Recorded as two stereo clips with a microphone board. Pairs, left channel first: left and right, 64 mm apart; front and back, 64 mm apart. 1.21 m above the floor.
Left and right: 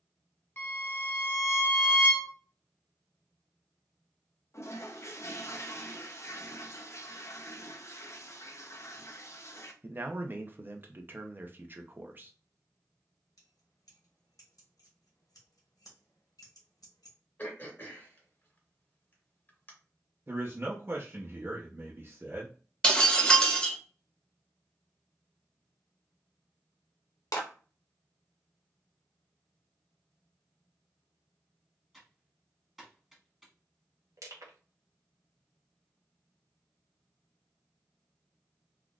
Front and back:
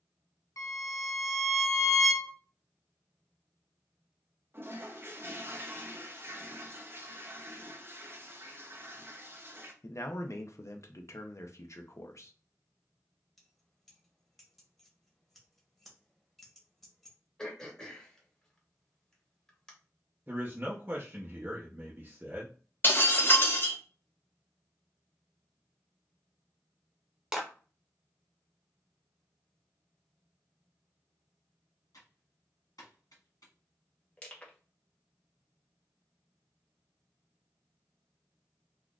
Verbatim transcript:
It now remained for them to determine their future course. There is no question here, it may be said.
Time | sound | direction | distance
0.6 | a violin | 30° left | 0.8 m
4.5 | a toilet flushing | 130° left | 0.5 m
9.8 | a man speaking | 35° right | 0.6 m
13.4 | keys jangling | 90° left | 1.0 m
17.4 | throat clearing | 70° left | 1.0 m
20.3 | a man speaking | 130° right | 0.7 m
22.8 | breaking glass | 20° left | 1.1 m
27.3 | a clap | 100° left | 1.0 m
31.9 | typing on a keyboard | 5° right | 1.4 m
34.2 | crushing | 70° right | 1.0 m